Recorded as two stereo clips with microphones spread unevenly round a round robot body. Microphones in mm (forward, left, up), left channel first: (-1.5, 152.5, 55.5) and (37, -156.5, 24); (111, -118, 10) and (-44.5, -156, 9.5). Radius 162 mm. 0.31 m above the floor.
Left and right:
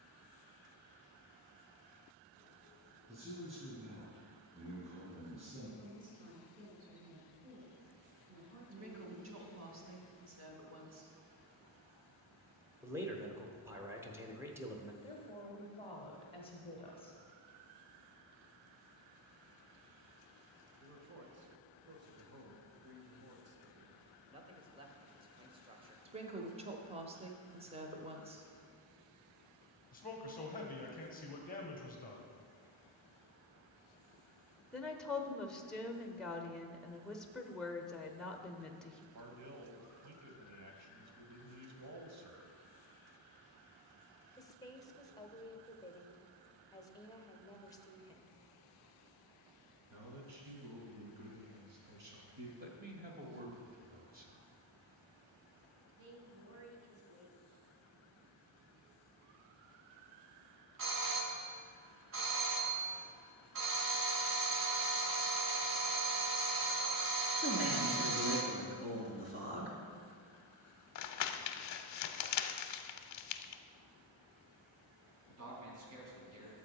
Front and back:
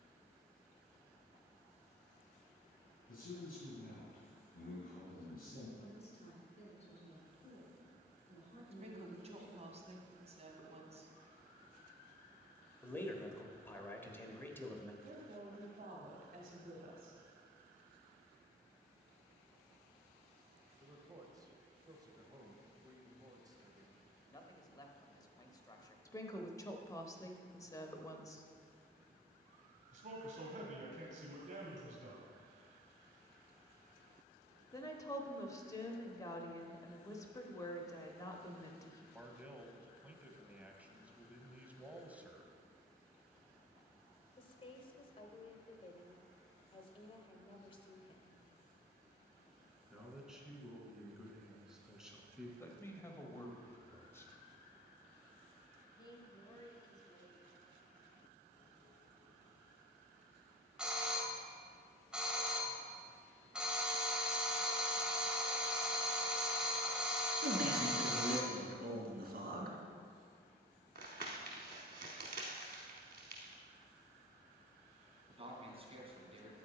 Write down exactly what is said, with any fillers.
As soon as we got out, we knew Carla and Stella. By this time, Phillips was back at work. The vehicle shot past them, so it was. The later medical papyri contain a great deal of. Therefore, we followed as boys. The reports, closer to home, three reports. Nothing is left of this quaint structure. Sprinkle with chopped parsley and serve at once. The smoke is so heavy I can't see what damage was done. Then I told them of Sturm and Gaudian and the whispered words I had not been meant to hear. Ardell, the plaintiff in the actions within these walls, sir. His face was ugly and forbidding, as Anna had never seen him. Now that she will be in good hands, there shall be. Let me have a word with her, sir. Being worried is waiting. The dog man scarcely dared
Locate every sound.
3.1 s a man speaking: 15° right, 4.5 m
5.8 s a woman speaking: 35° right, 4 m
8.7 s a woman speaking: 125° right, 2.5 m
12.8 s a man speaking: 35° right, 1.2 m
15.0 s a woman speaking: 170° left, 1.5 m
20.8 s a man speaking: 110° right, 1.7 m
24.3 s a man speaking: 30° right, 1.4 m
26.1 s a woman speaking: 40° right, 1.0 m
29.9 s a man speaking: 160° left, 1.5 m
34.7 s a woman speaking: 5° right, 1.1 m
39.1 s a man speaking: 85° right, 1.7 m
44.4 s a woman speaking: 20° left, 1.0 m
49.9 s a man speaking: 80° right, 3 m
52.6 s a man speaking: 55° right, 1.8 m
55.9 s a woman speaking: 50° right, 2 m
60.8 s a doorbell: 85° right, 1.7 m
67.4 s a man speaking: 145° right, 3 m
71.0 s crumpling: 135° left, 0.6 m
75.3 s a man speaking: 115° right, 3 m